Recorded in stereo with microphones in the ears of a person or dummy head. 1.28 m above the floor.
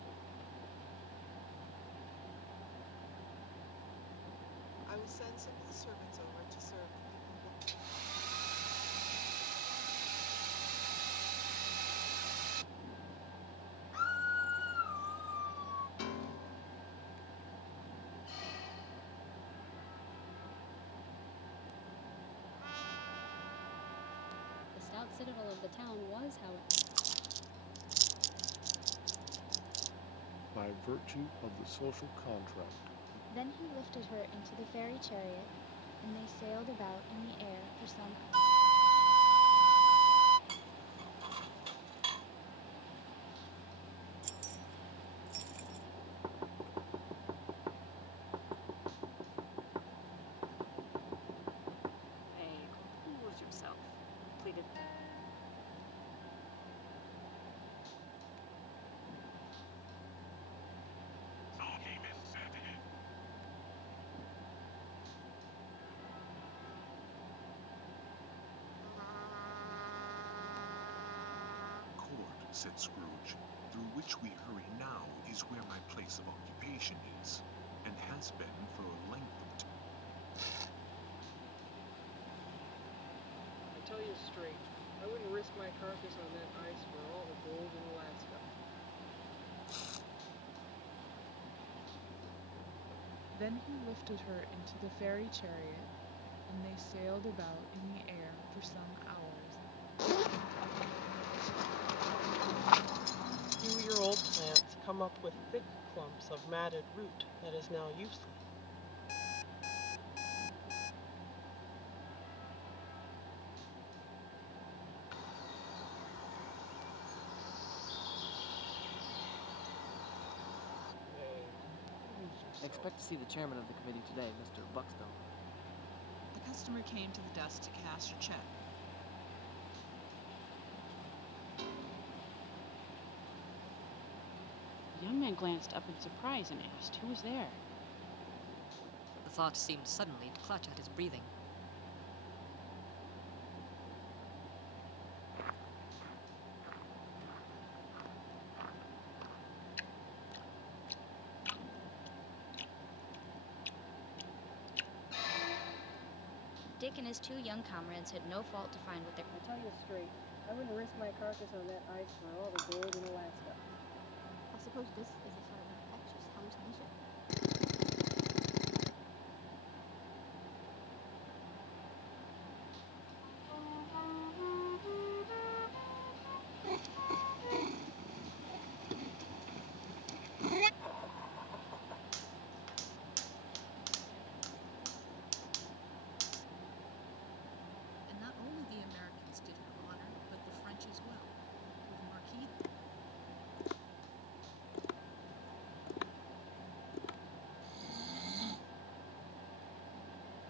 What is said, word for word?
I will send some of the servants over to serve the people who... The stout citadel of the town was, however... by virtue of the social contract. Then he lifted her into the fairy chariot, and they sailed about in the air for some... Hey, compose yourself, pleaded... said Scrooge. Through which we hurry now is where my place of occupation is, and has been for a length of time. I tell you straight, I wouldn't risk my carcass on that ice for all the gold in Alaska. Then he lifted her into the fairy chariot, and they sailed about in the air for some hours. Two-year-old plants come up with thick clumps of matted root that is now useless. I expect to see the chairman of the committee today, Mister Buckstone. The customer came to the desk to cash a check. The young man glanced up in surprise and asked who was there. The thought seemed suddenly to clutch at his breathing. Dick and his two young comrades had no fault to find with their... I tell you straight, I wouldn't risk my carcass on that ice for all the gold in Alaska. I suppose this is a sort of infectious hallucination. And not only the Americans did her honor, but the French as well, with the Marquis...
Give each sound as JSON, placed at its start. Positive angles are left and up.
{"t": 4.9, "sound": "a woman speaking", "side_deg": 85}
{"t": 7.6, "sound": "a hair dryer", "side_deg": -45}
{"t": 13.9, "sound": "a scream", "side_deg": 60}
{"t": 16.0, "sound": "a piano", "side_deg": 60}
{"t": 18.3, "sound": "a squeak", "side_deg": 75}
{"t": 22.5, "sound": "a trumpet", "side_deg": -70}
{"t": 24.8, "sound": "a woman speaking", "side_deg": 40}
{"t": 26.7, "sound": "chewing", "side_deg": -85}
{"t": 30.5, "sound": "a man speaking", "side_deg": 40}
{"t": 33.3, "sound": "a woman speaking", "side_deg": 30}
{"t": 38.3, "sound": "a flute", "side_deg": -20}
{"t": 40.5, "sound": "dishes clattering", "side_deg": -25}
{"t": 44.2, "sound": "keys jangling", "side_deg": -50}
{"t": 46.2, "sound": "knocking", "side_deg": -20}
{"t": 52.3, "sound": "a woman speaking", "side_deg": 75}
{"t": 54.8, "sound": "a guitar", "side_deg": 80}
{"t": 61.5, "sound": "whispering", "side_deg": 40}
{"t": 68.8, "sound": "a trumpet", "side_deg": -80}
{"t": 72.0, "sound": "a man speaking", "side_deg": -75}
{"t": 80.3, "sound": "tearing paper", "side_deg": -15}
{"t": 83.7, "sound": "a woman speaking", "side_deg": 0}
{"t": 89.7, "sound": "tearing paper", "side_deg": 85}
{"t": 93.3, "sound": "a woman speaking", "side_deg": -55}
{"t": 100.0, "sound": "a zipper", "side_deg": 55}
{"t": 103.6, "sound": "a woman speaking", "side_deg": 10}
{"t": 109.1, "sound": "an alarm clock", "side_deg": 35}
{"t": 115.1, "sound": "a bird", "side_deg": 75}
{"t": 121.0, "sound": "a woman speaking", "side_deg": -30}
{"t": 122.6, "sound": "a man speaking", "side_deg": 20}
{"t": 126.3, "sound": "a woman speaking", "side_deg": -85}
{"t": 131.6, "sound": "a piano", "side_deg": -55}
{"t": 134.9, "sound": "a woman speaking", "side_deg": 20}
{"t": 139.2, "sound": "a man speaking", "side_deg": -85}
{"t": 145.3, "sound": "footsteps", "side_deg": -45}
{"t": 149.8, "sound": "dripping", "side_deg": 15}
{"t": 155.1, "sound": "a squeak", "side_deg": 70}
{"t": 156.8, "sound": "a woman speaking", "side_deg": 5}
{"t": 159.3, "sound": "a woman speaking", "side_deg": 20}
{"t": 162.6, "sound": "crushing", "side_deg": -65}
{"t": 164.5, "sound": "a woman speaking", "side_deg": -15}
{"t": 167.3, "sound": "a drill", "side_deg": 65}
{"t": 173.2, "sound": "a flute", "side_deg": 45}
{"t": 176.6, "sound": "a cat meowing", "side_deg": -45}
{"t": 180.8, "sound": "laughter", "side_deg": 5}
{"t": 182.1, "sound": "a pop", "side_deg": -60}
{"t": 188.1, "sound": "a woman speaking", "side_deg": -65}
{"t": 192.6, "sound": "tapping", "side_deg": 50}
{"t": 197.6, "sound": "snoring", "side_deg": -30}